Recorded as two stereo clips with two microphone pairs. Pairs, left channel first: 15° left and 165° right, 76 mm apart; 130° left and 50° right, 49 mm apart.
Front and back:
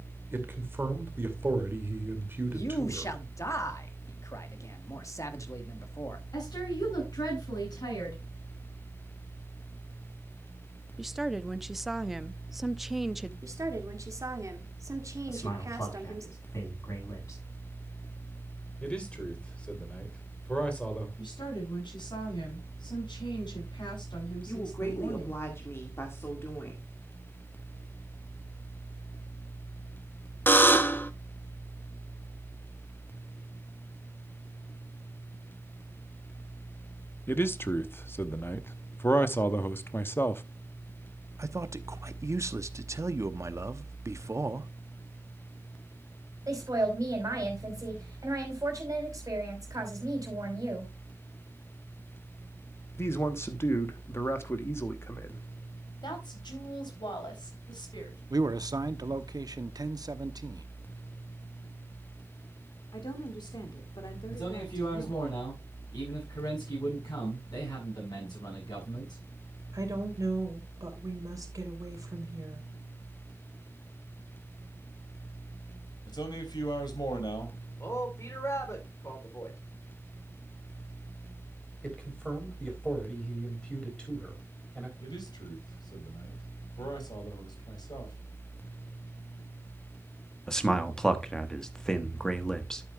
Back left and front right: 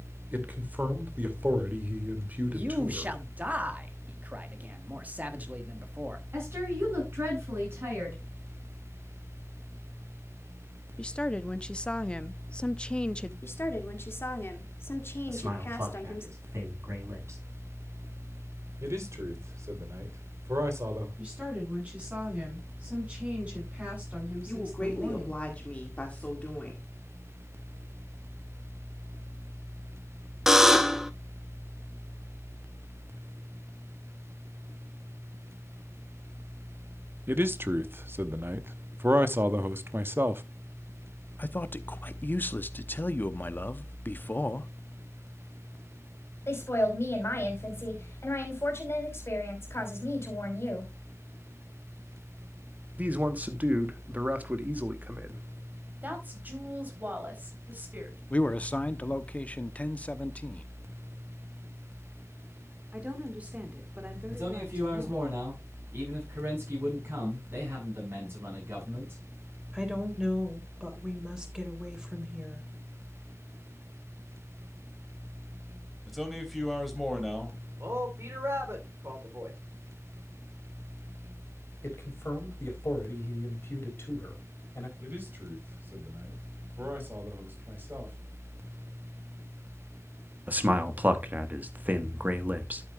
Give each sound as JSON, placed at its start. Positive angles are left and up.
{"t": 0.3, "sound": "a man speaking", "azimuth_deg": -110, "distance_m": 2.5}
{"t": 2.5, "sound": "a man speaking", "azimuth_deg": -10, "distance_m": 1.3}
{"t": 6.3, "sound": "a woman speaking", "azimuth_deg": -15, "distance_m": 7.5}
{"t": 11.0, "sound": "a woman speaking", "azimuth_deg": 120, "distance_m": 0.5}
{"t": 13.4, "sound": "a woman speaking", "azimuth_deg": 155, "distance_m": 2.0}
{"t": 15.3, "sound": "a man speaking", "azimuth_deg": -30, "distance_m": 6.5}
{"t": 18.8, "sound": "a man speaking", "azimuth_deg": -60, "distance_m": 3.0}
{"t": 21.2, "sound": "a woman speaking", "azimuth_deg": 10, "distance_m": 7.0}
{"t": 24.5, "sound": "a woman speaking", "azimuth_deg": 65, "distance_m": 1.8}
{"t": 30.5, "sound": "a buzzer", "azimuth_deg": 20, "distance_m": 0.8}
{"t": 37.3, "sound": "a man speaking", "azimuth_deg": -35, "distance_m": 0.8}
{"t": 41.4, "sound": "a man speaking", "azimuth_deg": 160, "distance_m": 0.8}
{"t": 46.5, "sound": "a woman speaking", "azimuth_deg": 155, "distance_m": 3.0}
{"t": 53.0, "sound": "a man speaking", "azimuth_deg": -20, "distance_m": 1.0}
{"t": 56.0, "sound": "a woman speaking", "azimuth_deg": 0, "distance_m": 3.5}
{"t": 58.3, "sound": "a man speaking", "azimuth_deg": -175, "distance_m": 0.9}
{"t": 62.9, "sound": "a woman speaking", "azimuth_deg": 10, "distance_m": 1.6}
{"t": 64.3, "sound": "a man speaking", "azimuth_deg": -10, "distance_m": 7.0}
{"t": 69.7, "sound": "a woman speaking", "azimuth_deg": -130, "distance_m": 3.5}
{"t": 76.1, "sound": "a man speaking", "azimuth_deg": 35, "distance_m": 3.0}
{"t": 77.8, "sound": "a man speaking", "azimuth_deg": -35, "distance_m": 2.5}
{"t": 81.8, "sound": "a man speaking", "azimuth_deg": 90, "distance_m": 4.5}
{"t": 85.0, "sound": "a man speaking", "azimuth_deg": -5, "distance_m": 4.0}
{"t": 90.5, "sound": "a man speaking", "azimuth_deg": -65, "distance_m": 1.1}